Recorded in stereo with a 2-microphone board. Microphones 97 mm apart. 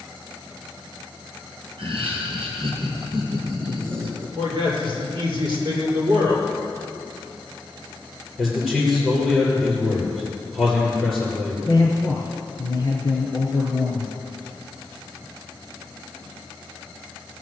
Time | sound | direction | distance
1.8 | laughter | 65° right (ahead or behind) | 4 m
4.4 | a man speaking | 50° right (ahead or behind) | 4 m
8.4 | a man speaking | centre (ahead or behind) | 5.5 m
11.7 | a man speaking | 35° left (ahead or behind) | 4 m